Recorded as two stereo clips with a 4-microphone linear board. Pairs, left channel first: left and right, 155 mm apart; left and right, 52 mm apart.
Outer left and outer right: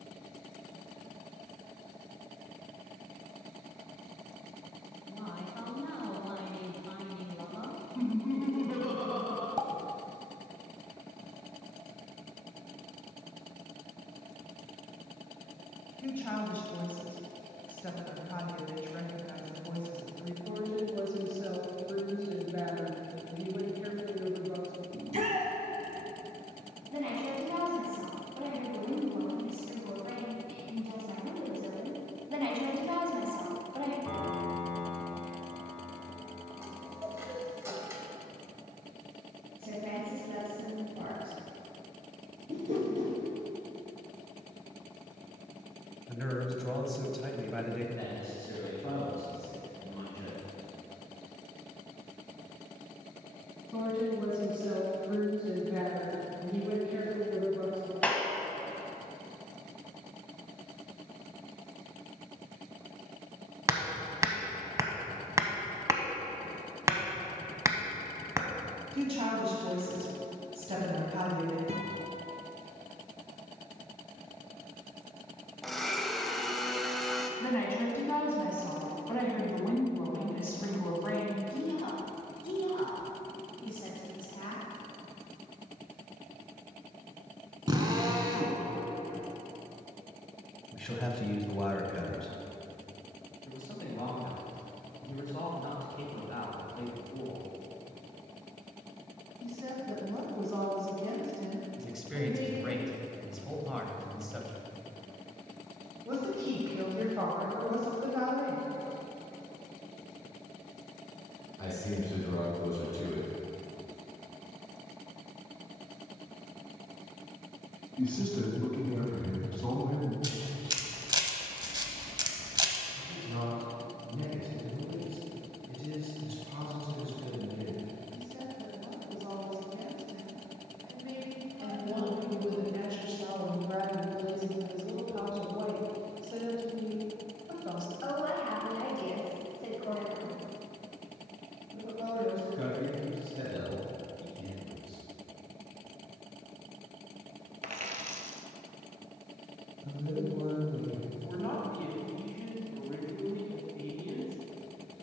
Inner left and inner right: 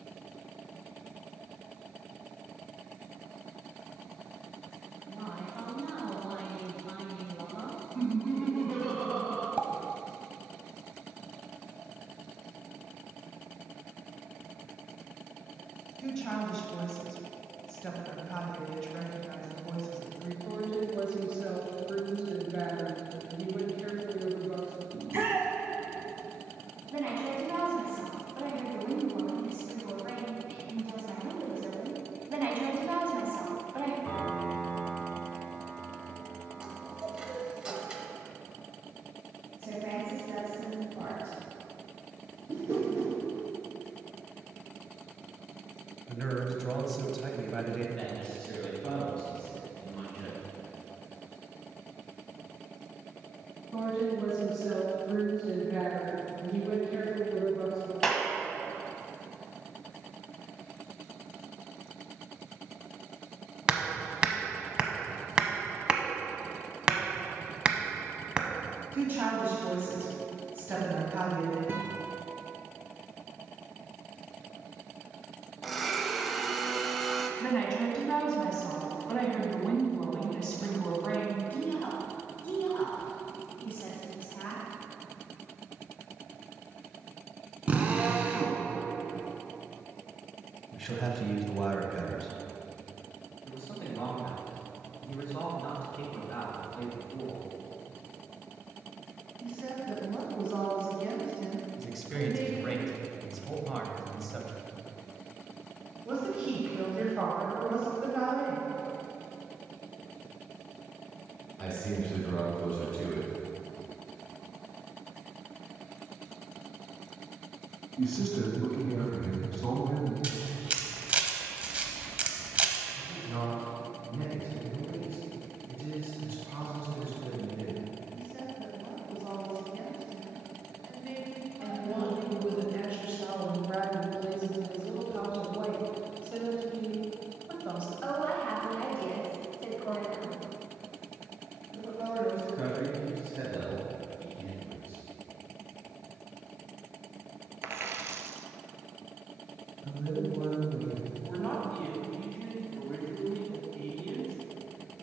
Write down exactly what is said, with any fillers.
Two childish voices. Stepper Kadovich recognized the voices of three. Fortune was himself, bruised and battered, and he went carefully over Buxton. Then I tried to rouse myself, but I heard the wind blowing and the sprinkle of rain, and because my window was open, then I tried to rouse myself, but I heard... Sir Francis Dustin barked. The nerves drawn so tightly by the day that necessarily follows, he said, in my head. Thornton was himself, bruised and battered, and he went carefully over Buxton. Two childish voices, Stepper Kadovich. Then I tried to rouse myself, but I heard the wind blowing and a sprinkle of rain. Yeah, yeah, he said to his cat. We shall have to use the wire cutters. There was something wrong about it. He resolved not to take them out and play the fool. He said that luck was always against him. His experience is great, and his whole heart is on the subject. Was the key killed your father, or was it the valet? I seem to draw closer to it. His sister, looking after him, saw him. It is not negative in the least. It is as positive as good and new. He said that luck was always against him. And maybe and one who with an ashy shawl and bright blazing in his little pouch of white said to me, "What thoughts?" "Oh, I have an idea," said Cornell. The color was cutting, said Ella. A little one. We're not the Acadians, originally Acadians.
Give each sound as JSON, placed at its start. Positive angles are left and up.
{"t": 5.0, "sound": "a woman speaking", "side_deg": 5, "distance_m": 1.0}
{"t": 8.0, "sound": "laughter", "side_deg": 0, "distance_m": 1.7}
{"t": 9.6, "sound": "a pop", "side_deg": -25, "distance_m": 0.8}
{"t": 16.0, "sound": "a woman speaking", "side_deg": 10, "distance_m": 1.3}
{"t": 20.4, "sound": "a woman speaking", "side_deg": -20, "distance_m": 1.6}
{"t": 24.9, "sound": "a shout", "side_deg": -45, "distance_m": 1.7}
{"t": 26.9, "sound": "a woman speaking", "side_deg": -40, "distance_m": 1.6}
{"t": 32.3, "sound": "a woman speaking", "side_deg": -35, "distance_m": 1.4}
{"t": 34.0, "sound": "a piano", "side_deg": 15, "distance_m": 2.0}
{"t": 36.6, "sound": "a chime", "side_deg": -15, "distance_m": 0.9}
{"t": 39.6, "sound": "a woman speaking", "side_deg": -40, "distance_m": 1.9}
{"t": 42.5, "sound": "a whoosh", "side_deg": -55, "distance_m": 2.5}
{"t": 46.1, "sound": "a man speaking", "side_deg": 0, "distance_m": 1.1}
{"t": 48.0, "sound": "a man speaking", "side_deg": 20, "distance_m": 1.5}
{"t": 53.7, "sound": "a woman speaking", "side_deg": -5, "distance_m": 2.0}
{"t": 58.0, "sound": "a clap", "side_deg": 10, "distance_m": 1.2}
{"t": 63.7, "sound": "hammering", "side_deg": -20, "distance_m": 0.7}
{"t": 68.9, "sound": "a woman speaking", "side_deg": -40, "distance_m": 1.5}
{"t": 71.7, "sound": "a guitar", "side_deg": -45, "distance_m": 0.9}
{"t": 75.6, "sound": "a blender", "side_deg": 0, "distance_m": 0.7}
{"t": 77.4, "sound": "a woman speaking", "side_deg": 15, "distance_m": 1.9}
{"t": 81.5, "sound": "a woman speaking", "side_deg": 35, "distance_m": 1.4}
{"t": 87.7, "sound": "a drill", "side_deg": -25, "distance_m": 1.0}
{"t": 90.7, "sound": "a man speaking", "side_deg": 5, "distance_m": 1.2}
{"t": 93.5, "sound": "a man speaking", "side_deg": 25, "distance_m": 1.2}
{"t": 99.4, "sound": "a woman speaking", "side_deg": -20, "distance_m": 2.0}
{"t": 101.8, "sound": "a man speaking", "side_deg": 0, "distance_m": 1.1}
{"t": 106.0, "sound": "a woman speaking", "side_deg": -20, "distance_m": 1.3}
{"t": 111.6, "sound": "a man speaking", "side_deg": 20, "distance_m": 2.5}
{"t": 118.0, "sound": "a man speaking", "side_deg": 5, "distance_m": 2.5}
{"t": 120.2, "sound": "a camera shutter", "side_deg": -25, "distance_m": 0.7}
{"t": 123.0, "sound": "a man speaking", "side_deg": -40, "distance_m": 2.5}
{"t": 128.1, "sound": "a woman speaking", "side_deg": -25, "distance_m": 2.0}
{"t": 131.6, "sound": "a woman speaking", "side_deg": -30, "distance_m": 1.6}
{"t": 138.0, "sound": "a woman speaking", "side_deg": 25, "distance_m": 1.6}
{"t": 141.7, "sound": "a man speaking", "side_deg": -45, "distance_m": 1.5}
{"t": 147.6, "sound": "a dropped coin", "side_deg": -55, "distance_m": 0.5}
{"t": 149.8, "sound": "a woman speaking", "side_deg": -40, "distance_m": 1.2}
{"t": 151.2, "sound": "a man speaking", "side_deg": 20, "distance_m": 1.9}